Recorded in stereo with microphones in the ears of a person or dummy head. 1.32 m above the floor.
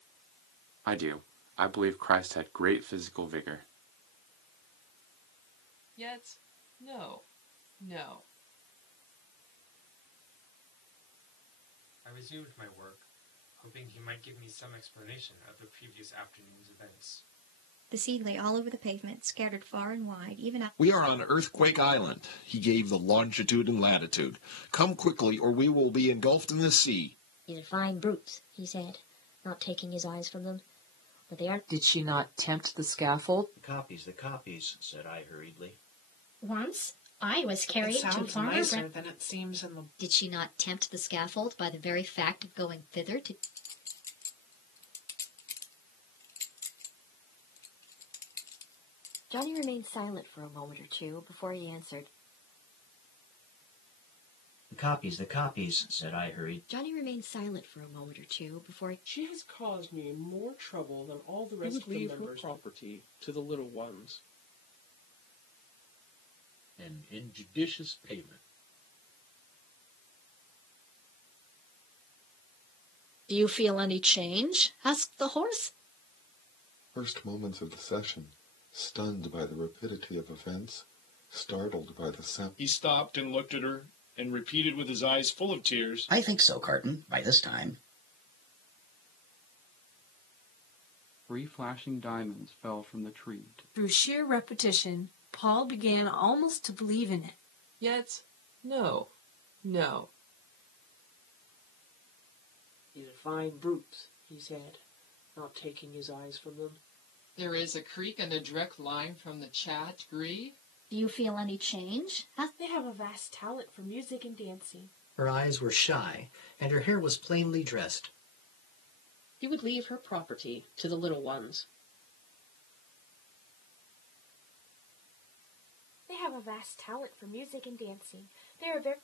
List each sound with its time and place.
0.9 s a man speaking: 70° right (ahead or behind), 0.6 m
6.0 s a woman speaking: 5° left (ahead or behind), 1.7 m
12.1 s a man speaking: 45° left (ahead or behind), 3 m
17.9 s a woman speaking: 75° right (ahead or behind), 0.7 m
20.8 s a man speaking: 75° left (ahead or behind), 0.5 m
27.5 s a woman speaking: 20° left (ahead or behind), 0.6 m
31.7 s a woman speaking: 25° right (ahead or behind), 0.5 m
33.6 s a man speaking: 35° left (ahead or behind), 1.1 m
36.4 s a woman speaking: 5° left (ahead or behind), 1.5 m
37.8 s a woman speaking: 55° left (ahead or behind), 2 m
40.0 s a woman speaking: 50° left (ahead or behind), 1.1 m
43.4 s a clink: 20° left (ahead or behind), 0.9 m
49.3 s a woman speaking: 15° left (ahead or behind), 0.6 m
54.7 s a man speaking: 30° left (ahead or behind), 1.3 m
56.7 s a woman speaking: 50° left (ahead or behind), 0.6 m
59.1 s a woman speaking: 45° left (ahead or behind), 2.5 m
61.6 s a woman speaking: 25° left (ahead or behind), 0.6 m
66.8 s a man speaking: 5° left (ahead or behind), 1.1 m
73.3 s a woman speaking: 5° right (ahead or behind), 0.6 m
77.0 s a man speaking: 25° left (ahead or behind), 1.6 m
82.6 s a man speaking: 40° left (ahead or behind), 1.3 m
86.1 s a man speaking: 20° right (ahead or behind), 1.0 m
91.3 s a man speaking: 5° left (ahead or behind), 0.6 m
93.8 s a woman speaking: 75° left (ahead or behind), 0.9 m
97.8 s a woman speaking: 55° right (ahead or behind), 0.6 m
103.0 s a woman speaking: 20° left (ahead or behind), 2.5 m
107.4 s a woman speaking: 30° left (ahead or behind), 1.6 m
110.9 s a woman speaking: 5° left (ahead or behind), 1.1 m
112.6 s a woman speaking: 55° left (ahead or behind), 2 m
115.2 s a man speaking: 75° left (ahead or behind), 1.1 m
119.4 s a woman speaking: 25° left (ahead or behind), 1.4 m
126.1 s a woman speaking: 15° left (ahead or behind), 1.5 m